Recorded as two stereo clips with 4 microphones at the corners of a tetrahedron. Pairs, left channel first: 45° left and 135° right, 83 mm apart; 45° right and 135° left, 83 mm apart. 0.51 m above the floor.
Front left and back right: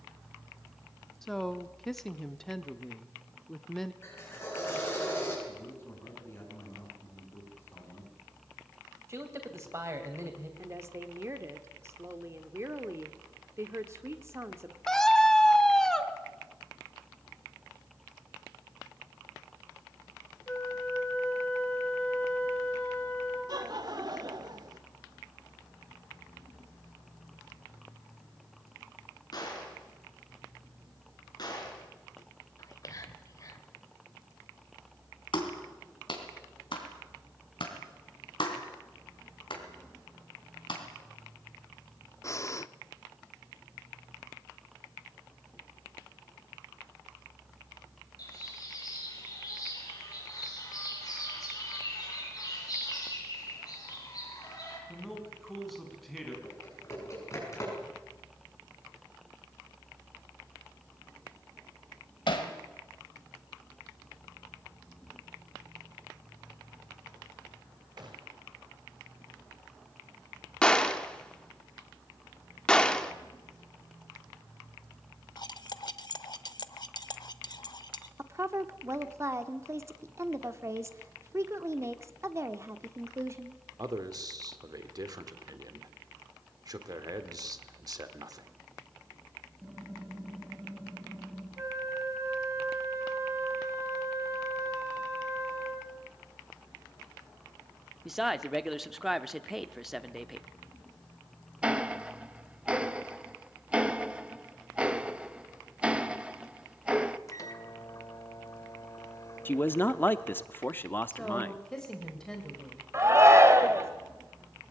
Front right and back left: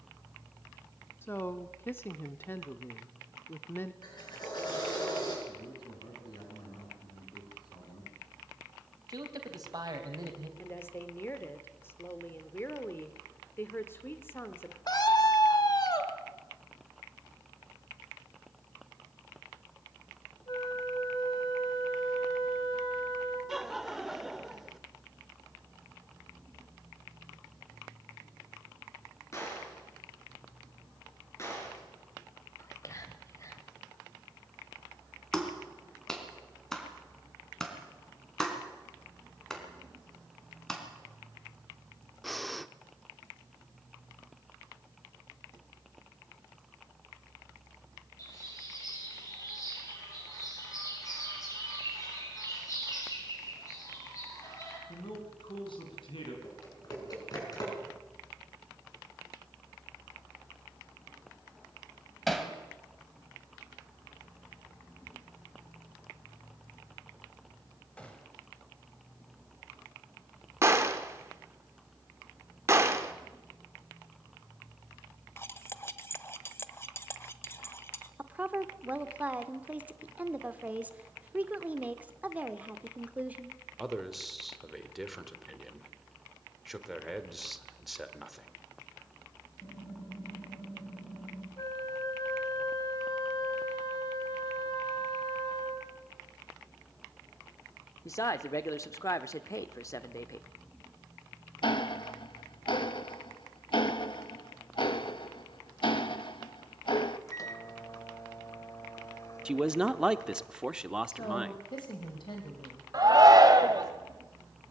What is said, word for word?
So, kissing him tenderly with mint. She looked up at the spire and then it And as they neared it, slowly and wearily, they heard sweet sounds of The milk cools the potato. A proverb well applied and placed at the end of a phrase frequently makes a very happy conclusion. Others, of a different opinion, shook their heads and said nothing. Besides, the regular subscribers had paid for a seven-day paper. She was not like this before she lost so, her mind. Kissing him tenderly.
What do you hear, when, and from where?
1.2 s a woman speaking: 40° right, 0.8 m
4.0 s a drill: 15° right, 7.5 m
5.5 s a man speaking: 15° right, 6 m
9.1 s a man speaking: 170° left, 3 m
10.6 s a woman speaking: 95° right, 1.4 m
14.9 s a scream: 40° right, 2 m
20.5 s a flute: 25° right, 3.5 m
23.5 s laughter: 140° right, 1.2 m
29.3 s a gunshot: 10° left, 5.5 m
32.6 s whispering: straight ahead, 2 m
35.3 s a clap: 40° left, 3.5 m
42.2 s breathing: 45° left, 0.6 m
48.2 s a bird: straight ahead, 7 m
54.9 s a man speaking: 45° right, 5 m
56.4 s typing on a keyboard: 10° right, 6.5 m
62.3 s hammering: 45° left, 2.5 m
68.0 s a gunshot: 120° right, 3 m
70.6 s a gunshot: 120° left, 1.4 m
75.4 s cutlery clinking: 15° left, 0.8 m
78.2 s a woman speaking: 165° right, 1.1 m
83.8 s a man speaking: 140° right, 1.6 m
89.6 s typing on a keyboard: 65° right, 9.5 m
91.6 s a flute: 80° right, 3 m
98.0 s a man speaking: 55° right, 0.9 m
101.6 s ticking: 60° right, 0.8 m
107.3 s a microwave: straight ahead, 1.4 m
109.5 s a man speaking: 70° left, 0.7 m
111.1 s a woman speaking: 35° right, 2.5 m
112.9 s a shout: 170° left, 2.0 m